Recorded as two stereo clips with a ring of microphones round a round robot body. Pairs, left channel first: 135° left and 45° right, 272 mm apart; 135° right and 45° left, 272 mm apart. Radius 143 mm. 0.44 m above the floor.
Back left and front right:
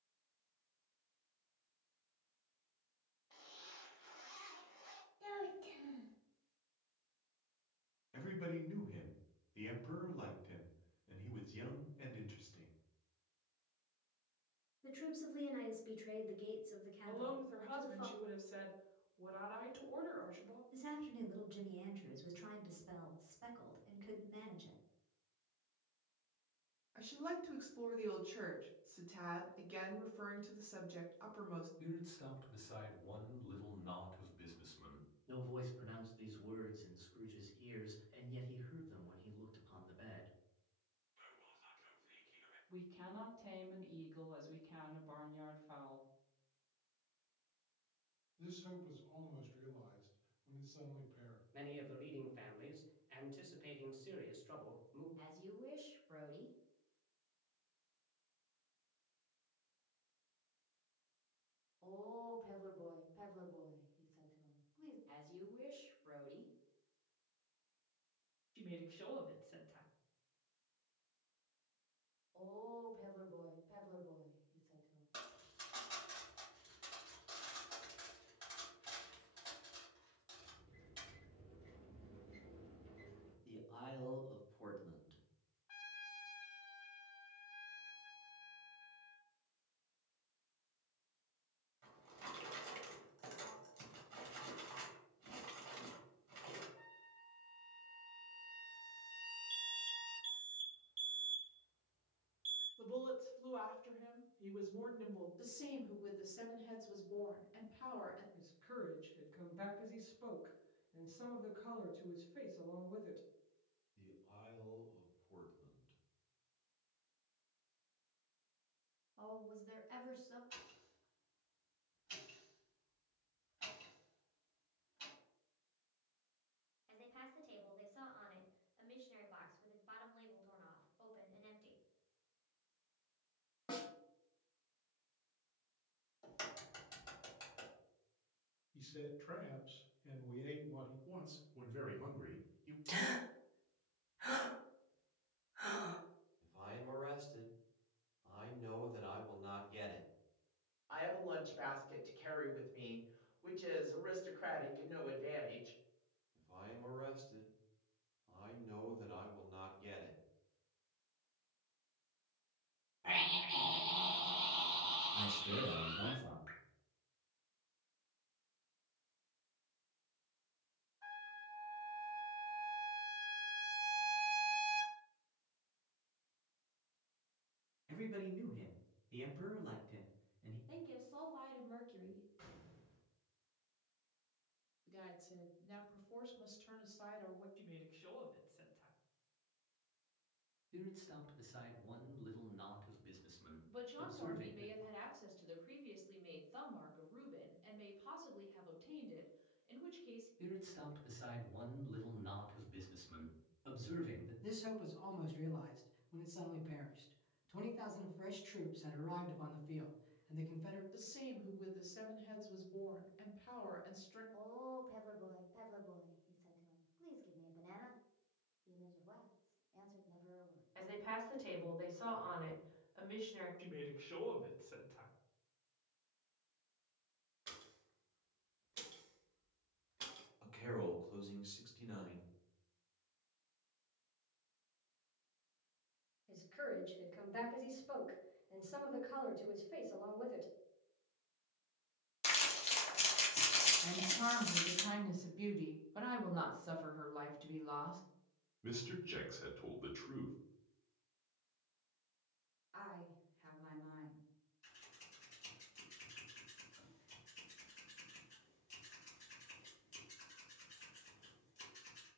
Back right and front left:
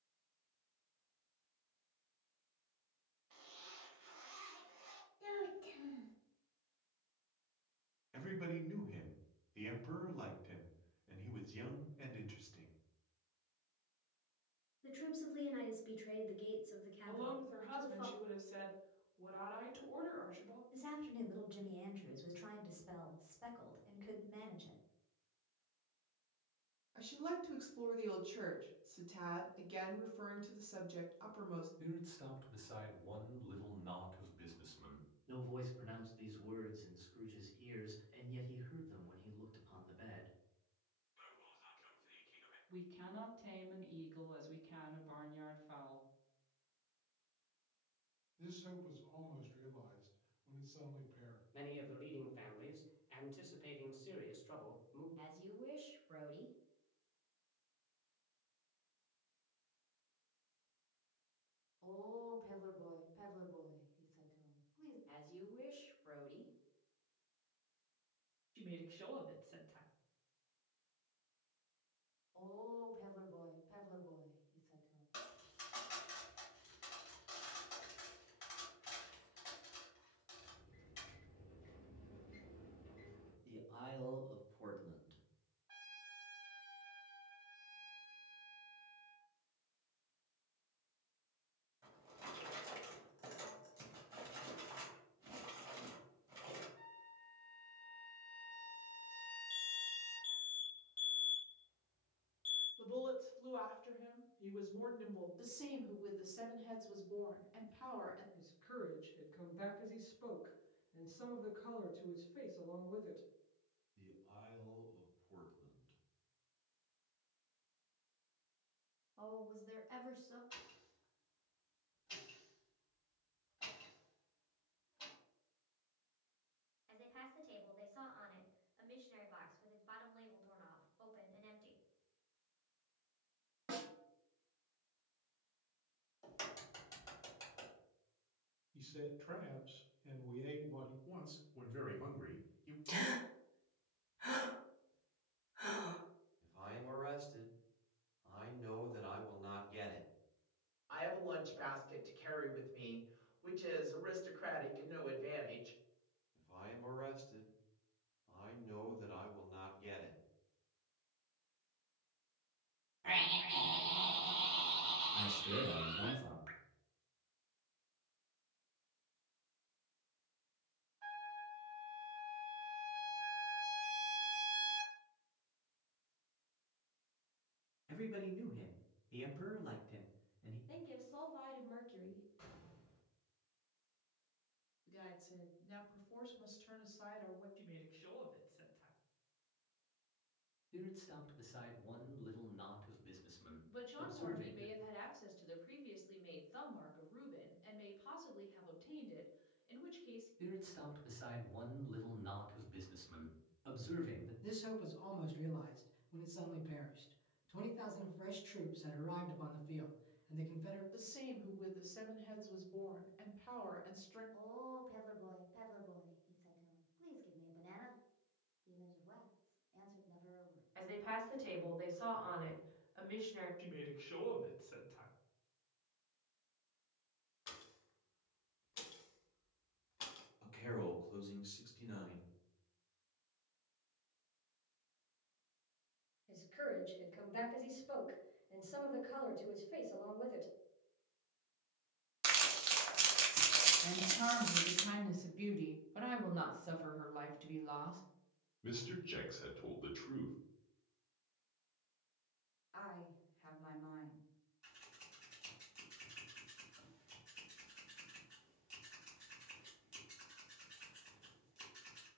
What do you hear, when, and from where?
3.3 s a zipper: 65° left, 1.2 m
5.2 s a child speaking: 85° right, 1.8 m
8.1 s a man speaking: 135° left, 0.9 m
14.8 s a woman speaking: 145° right, 1.6 m
17.1 s a woman speaking: 15° right, 1.3 m
20.7 s a woman speaking: 40° right, 1.3 m
26.9 s a woman speaking: 25° left, 0.8 m
31.8 s a man speaking: 100° left, 1.4 m
35.3 s a man speaking: 15° left, 1.3 m
41.2 s whispering: 75° right, 1.6 m
42.7 s a woman speaking: 30° left, 1.0 m
48.4 s a man speaking: 5° left, 1.4 m
51.5 s a man speaking: 85° right, 1.4 m
55.2 s a woman speaking: 15° left, 0.7 m
61.8 s a woman speaking: 130° right, 1.7 m
65.1 s a woman speaking: 80° right, 1.2 m
68.5 s a woman speaking: 45° left, 1.1 m
72.3 s a woman speaking: 110° right, 1.7 m
75.1 s a dropped coin: 120° right, 1.5 m
80.3 s a sliding door: 100° right, 0.8 m
83.5 s a man speaking: 50° left, 0.9 m
85.7 s a trumpet: 120° left, 0.7 m
91.8 s a drawer: 35° right, 1.0 m
96.8 s a trumpet: 30° left, 1.4 m
99.5 s an alarm: 75° right, 0.9 m
102.8 s a woman speaking: 120° right, 1.1 m
105.4 s a woman speaking: 130° left, 1.3 m
108.3 s a woman speaking: 120° right, 1.9 m
114.0 s a man speaking: 75° left, 1.1 m
119.2 s a woman speaking: 30° right, 0.8 m
120.5 s a pop: 65° right, 1.8 m
126.9 s a woman speaking: 15° left, 1.3 m
133.7 s a snare drum: 70° left, 0.7 m
136.2 s a crack: 175° left, 1.2 m
138.7 s a man speaking: 110° left, 1.4 m
141.1 s a man speaking: 55° right, 1.2 m
142.8 s a gasp: 65° right, 1.9 m
146.4 s a man speaking: 10° left, 1.5 m
150.9 s a woman speaking: 20° left, 1.4 m
156.3 s a man speaking: 95° right, 1.0 m
163.0 s a scream: 25° left, 1.7 m
165.1 s a man speaking: 75° left, 1.5 m
166.5 s dripping: 55° left, 0.9 m
171.0 s a trumpet: 35° left, 0.9 m
177.9 s a man speaking: 95° right, 2.0 m
180.7 s a woman speaking: 110° right, 0.9 m
182.4 s an explosion: 70° right, 1.8 m
184.9 s a woman speaking: 135° right, 1.1 m
187.6 s a woman speaking: 135° right, 1.5 m
190.7 s a man speaking: 75° right, 1.0 m
193.7 s a woman speaking: 105° right, 1.1 m
200.4 s a man speaking: 15° left, 1.3 m
204.4 s a man speaking: 135° right, 1.3 m
210.9 s a woman speaking: 145° left, 0.8 m
214.3 s a woman speaking: 30° left, 1.2 m
220.8 s a woman speaking: 25° left, 1.6 m
223.6 s a woman speaking: 125° right, 1.9 m
227.5 s a pop: 100° right, 0.6 m
230.4 s a man speaking: 130° right, 1.2 m
236.3 s a woman speaking: 145° right, 1.3 m
242.2 s crumpling: 70° left, 0.7 m
243.8 s a woman speaking: 15° left, 0.8 m
248.6 s a man speaking: 105° right, 0.9 m
252.7 s a woman speaking: 90° right, 1.7 m
254.6 s scissors: 130° left, 1.4 m